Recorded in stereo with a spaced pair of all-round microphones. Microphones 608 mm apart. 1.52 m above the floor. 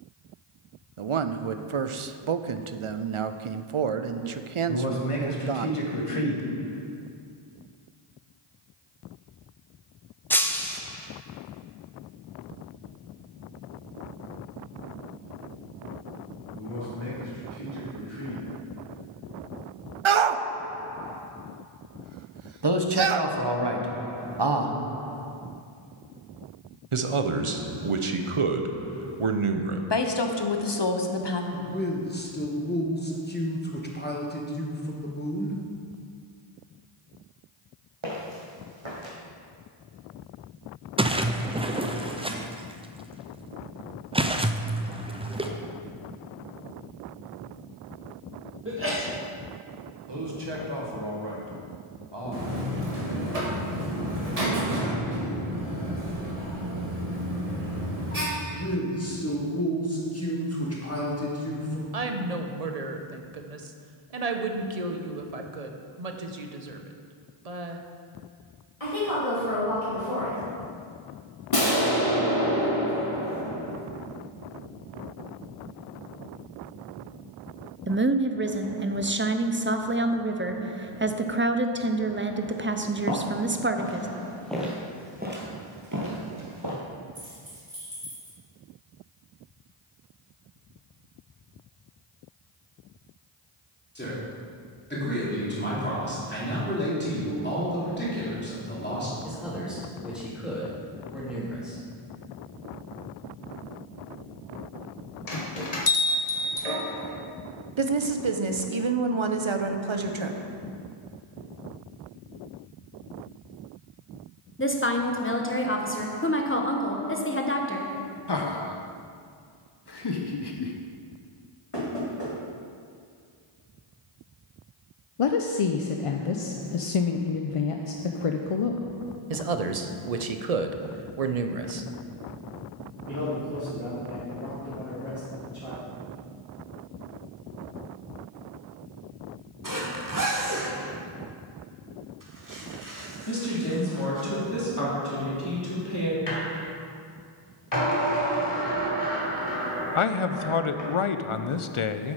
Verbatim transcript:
The one who had first spoken to them now came forward and shook hands with make a strategic retreat. We must make a strategic retreat. Ah! Those check off are all right. Ah. His others, which he could, were numerous. Based often with the source in the pattern. Will the still wolves and cubes which piloted you from the moon? Those checked off are all right. Ah. Still wolves and cubes which piloted you from... I'm no murderer, thank goodness. And I wouldn't kill you if I could, much as you deserve it. But... I think I'll go for a walk in the forest. The moon had risen and was shining softly on the river as the crowded tender landed the passengers from the Spartacus. Sir, agreeably to my promise, I now relate to you all the particulars of the lost. His others, which he could, were numerous. Business is business, even when one is out on a pleasure trip. This fine military officer, whom I call Uncle, is the head doctor. Ah. Let us see, said Apis, assuming he advanced a critical look. His others, which he could, were numerous. We held him close enough and rocked him on a rest like a child. Mister Dinsmore took this opportunity to pay a... I have thought it right on this day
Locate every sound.
1.0 s a man speaking: 55° right (ahead or behind), 0.5 m
4.7 s a man speaking: 55° left (ahead or behind), 1.7 m
10.3 s breaking glass: 5° left (ahead or behind), 0.6 m
16.5 s a man speaking: 65° left (ahead or behind), 3.5 m
20.1 s a shout: 55° right (ahead or behind), 0.5 m
22.6 s a man speaking: 40° right (ahead or behind), 1.0 m
26.9 s a man speaking: 55° right (ahead or behind), 0.8 m
29.9 s a woman speaking: 45° left (ahead or behind), 0.9 m
31.5 s a man speaking: 15° left (ahead or behind), 1.1 m
38.0 s footsteps: 50° right (ahead or behind), 3 m; by 39.1 s 55° right (ahead or behind), 3.5 m
41.0 s a splash: 10° right (ahead or behind), 0.5 m
48.6 s a sneeze: 20° right (ahead or behind), 2 m
50.1 s a man speaking: 45° right (ahead or behind), 1.8 m
52.3 s a buzzer: 75° right (ahead or behind), 1.8 m
58.4 s a man speaking: 25° left (ahead or behind), 1.9 m
61.9 s a woman speaking: 80° right, 0.9 m
68.8 s a woman speaking: 70° left (ahead or behind), 3 m
71.5 s an explosion: 60° left (ahead or behind), 2 m
77.9 s a woman speaking: 20° right (ahead or behind), 0.5 m
83.1 s footsteps: 20° left (ahead or behind), 2.5 m; by 86.8 s 45° right (ahead or behind), 2 m
87.2 s keys jangling: 65° right (ahead or behind), 3.5 m
94.0 s a man speaking: 15° left (ahead or behind), 3 m
99.2 s a man speaking: centre (ahead or behind), 2.5 m
105.3 s a bell: 85° left, 1.4 m
107.8 s a woman speaking: 50° right (ahead or behind), 0.8 m
114.6 s a woman speaking: 20° left (ahead or behind), 1.1 m
118.3 s laughter: 40° left (ahead or behind), 0.7 m
121.7 s knocking: 55° left (ahead or behind), 3.5 m
125.2 s a woman speaking: 60° left (ahead or behind), 0.6 m
129.3 s a man speaking: 75° right (ahead or behind), 0.8 m
133.1 s a man speaking: 25° left (ahead or behind), 2.5 m
139.6 s a zipper: 30° right (ahead or behind), 1.5 m
143.3 s a woman speaking: 40° left (ahead or behind), 3 m
146.3 s a squeak: 45° left (ahead or behind), 1.7 m
149.9 s a man speaking: 55° left (ahead or behind), 0.5 m